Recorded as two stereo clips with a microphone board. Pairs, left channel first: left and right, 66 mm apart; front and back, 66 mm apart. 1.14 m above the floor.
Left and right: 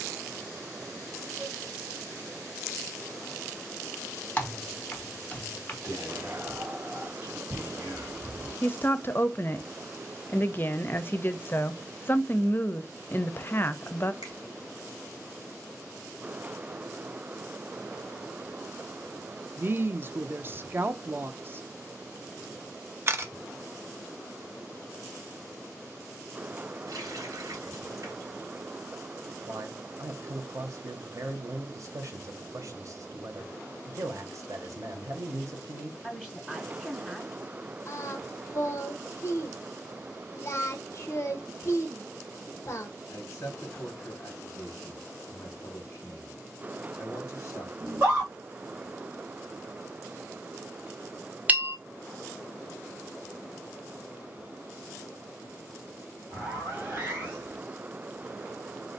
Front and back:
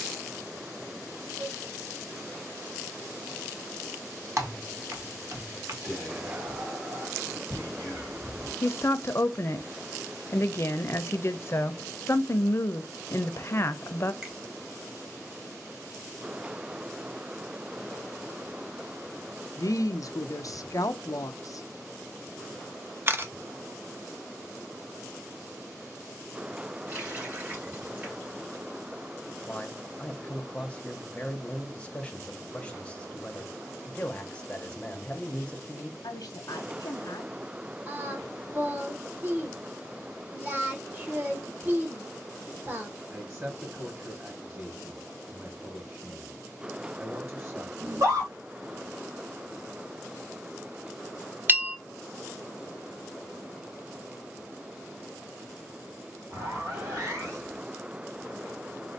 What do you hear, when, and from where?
1.4 s a flute: 155° right, 1.0 m
4.4 s typing on a keyboard: 150° left, 1.0 m
5.8 s whispering: 145° right, 2.5 m
8.6 s a woman speaking: 35° left, 0.5 m
14.2 s a finger snap: 105° right, 1.7 m
19.6 s a woman speaking: 35° right, 0.5 m
23.1 s a camera shutter: 130° right, 0.7 m
26.9 s a running tap: 115° right, 2.5 m
29.5 s a man speaking: 70° right, 1.0 m
36.0 s a woman speaking: 5° left, 0.8 m
37.9 s singing: 125° left, 0.7 m
43.1 s a man speaking: 125° left, 1.1 m
47.8 s a scream: 150° right, 2.5 m
51.5 s a bell: 145° right, 0.7 m
56.3 s a zipper: 145° right, 3 m